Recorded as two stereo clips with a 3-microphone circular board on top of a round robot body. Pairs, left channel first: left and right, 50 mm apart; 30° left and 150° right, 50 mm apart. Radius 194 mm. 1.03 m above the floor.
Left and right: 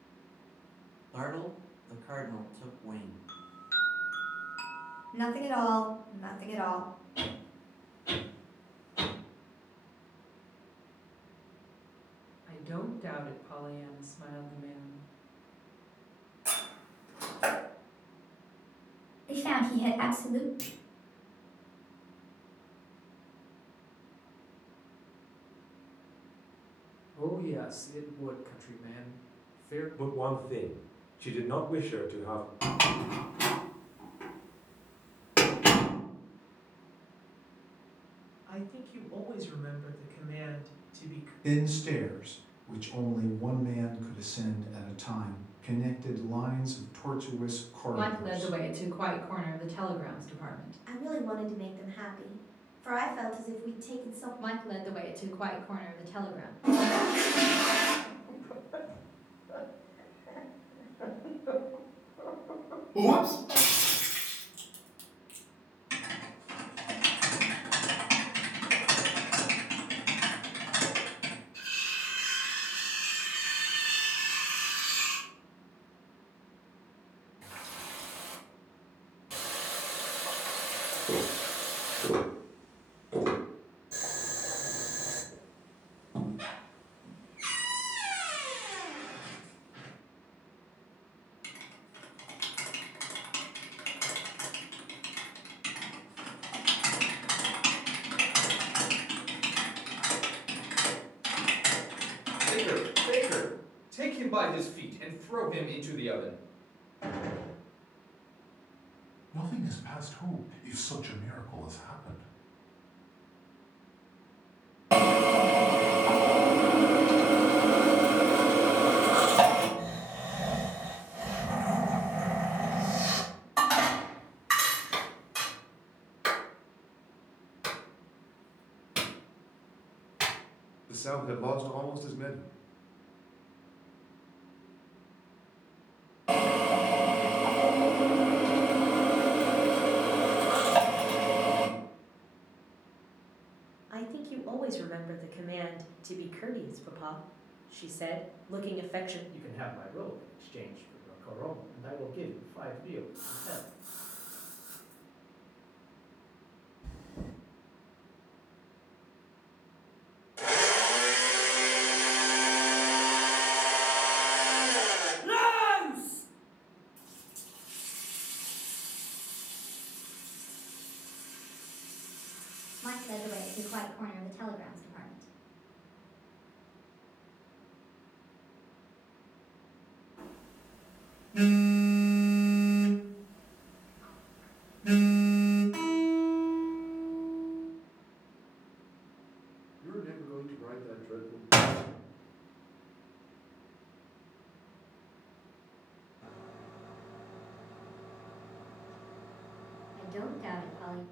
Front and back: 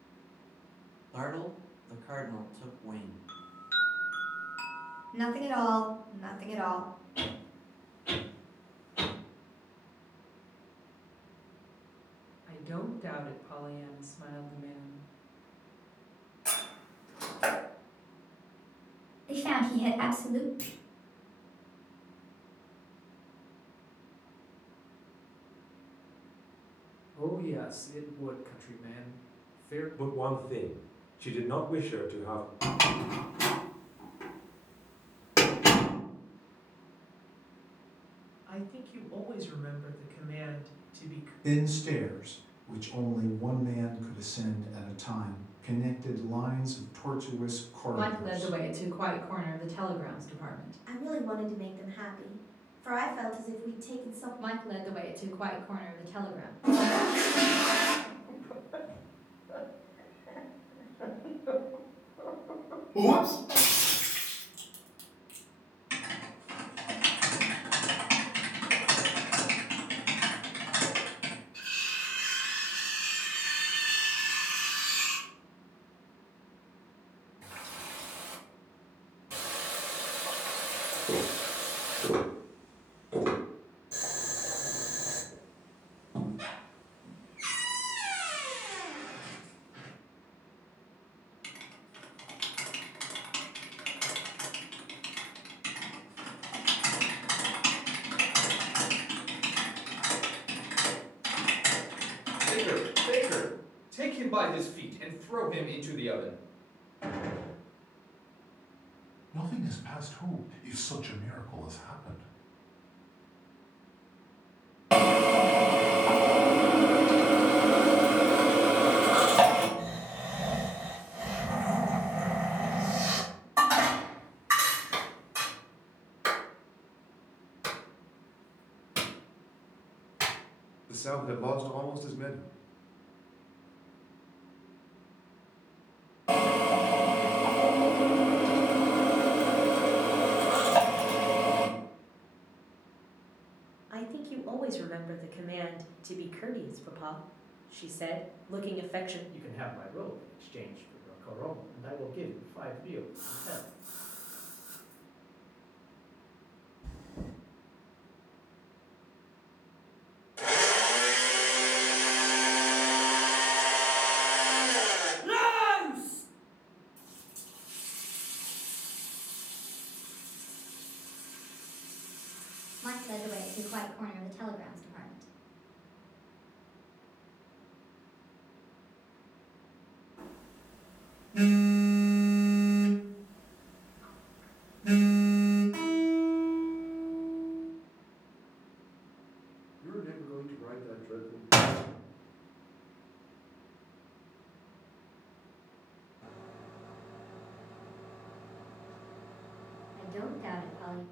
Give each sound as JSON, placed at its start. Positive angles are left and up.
{"t": 1.1, "sound": "a man speaking", "azimuth_deg": -130, "distance_m": 0.7}
{"t": 3.3, "sound": "a chime", "azimuth_deg": 70, "distance_m": 0.6}
{"t": 5.1, "sound": "a woman speaking", "azimuth_deg": 135, "distance_m": 0.7}
{"t": 7.2, "sound": "a whoosh", "azimuth_deg": 80, "distance_m": 0.9}
{"t": 12.5, "sound": "a woman speaking", "azimuth_deg": 50, "distance_m": 0.9}
{"t": 16.4, "sound": "a door slam", "azimuth_deg": -45, "distance_m": 0.6}
{"t": 19.3, "sound": "a woman speaking", "azimuth_deg": 145, "distance_m": 1.0}
{"t": 20.6, "sound": "a clunk", "azimuth_deg": 5, "distance_m": 0.6}
{"t": 27.2, "sound": "a man speaking", "azimuth_deg": 70, "distance_m": 0.6}
{"t": 30.0, "sound": "a man speaking", "azimuth_deg": 55, "distance_m": 0.7}
{"t": 32.6, "sound": "a door slam", "azimuth_deg": 30, "distance_m": 0.5}
{"t": 38.5, "sound": "a woman speaking", "azimuth_deg": -105, "distance_m": 1.1}
{"t": 41.4, "sound": "a man speaking", "azimuth_deg": -160, "distance_m": 0.9}
{"t": 47.9, "sound": "a woman speaking", "azimuth_deg": -150, "distance_m": 1.2}
{"t": 50.9, "sound": "a woman speaking", "azimuth_deg": -170, "distance_m": 0.9}
{"t": 54.4, "sound": "a woman speaking", "azimuth_deg": 155, "distance_m": 0.9}
{"t": 56.6, "sound": "a toilet flushing", "azimuth_deg": -15, "distance_m": 0.7}
{"t": 58.0, "sound": "laughter", "azimuth_deg": 80, "distance_m": 0.6}
{"t": 63.0, "sound": "breaking glass", "azimuth_deg": 10, "distance_m": 0.5}
{"t": 64.5, "sound": "a crack", "azimuth_deg": -130, "distance_m": 0.7}
{"t": 65.9, "sound": "writing", "azimuth_deg": -110, "distance_m": 1.5}
{"t": 71.5, "sound": "cutlery clinking", "azimuth_deg": 95, "distance_m": 0.8}
{"t": 77.4, "sound": "a running tap", "azimuth_deg": -170, "distance_m": 1.6}
{"t": 81.1, "sound": "tapping", "azimuth_deg": -110, "distance_m": 1.5}
{"t": 83.9, "sound": "boiling", "azimuth_deg": -120, "distance_m": 1.4}
{"t": 85.3, "sound": "a squeak", "azimuth_deg": -135, "distance_m": 0.5}
{"t": 91.4, "sound": "writing", "azimuth_deg": 100, "distance_m": 0.8}
{"t": 95.6, "sound": "writing", "azimuth_deg": -170, "distance_m": 1.6}
{"t": 102.5, "sound": "a man speaking", "azimuth_deg": -115, "distance_m": 1.0}
{"t": 107.0, "sound": "a gunshot", "azimuth_deg": 85, "distance_m": 0.9}
{"t": 109.3, "sound": "a man speaking", "azimuth_deg": 100, "distance_m": 1.3}
{"t": 114.9, "sound": "a drill", "azimuth_deg": -75, "distance_m": 0.5}
{"t": 119.8, "sound": "snoring", "azimuth_deg": -145, "distance_m": 1.0}
{"t": 123.6, "sound": "dishes clattering", "azimuth_deg": 175, "distance_m": 1.1}
{"t": 124.9, "sound": "a clap", "azimuth_deg": -165, "distance_m": 1.6}
{"t": 130.9, "sound": "a man speaking", "azimuth_deg": 55, "distance_m": 0.7}
{"t": 136.3, "sound": "a drill", "azimuth_deg": 10, "distance_m": 0.8}
{"t": 143.9, "sound": "a woman speaking", "azimuth_deg": -115, "distance_m": 0.6}
{"t": 149.3, "sound": "a man speaking", "azimuth_deg": -110, "distance_m": 1.4}
{"t": 153.1, "sound": "a splash", "azimuth_deg": -155, "distance_m": 1.4}
{"t": 156.8, "sound": "chewing", "azimuth_deg": -165, "distance_m": 0.9}
{"t": 160.4, "sound": "a blender", "azimuth_deg": 60, "distance_m": 1.0}
{"t": 165.2, "sound": "a shout", "azimuth_deg": 140, "distance_m": 0.6}
{"t": 167.0, "sound": "a running tap", "azimuth_deg": -170, "distance_m": 1.7}
{"t": 172.8, "sound": "a woman speaking", "azimuth_deg": 125, "distance_m": 1.0}
{"t": 180.2, "sound": "a phone buzzing", "azimuth_deg": -150, "distance_m": 1.3}
{"t": 185.7, "sound": "a guitar", "azimuth_deg": -170, "distance_m": 1.7}
{"t": 189.8, "sound": "a man speaking", "azimuth_deg": 20, "distance_m": 0.9}
{"t": 191.5, "sound": "a door slam", "azimuth_deg": -130, "distance_m": 0.8}
{"t": 196.2, "sound": "a microwave", "azimuth_deg": 75, "distance_m": 0.5}
{"t": 200.0, "sound": "a woman speaking", "azimuth_deg": -175, "distance_m": 1.6}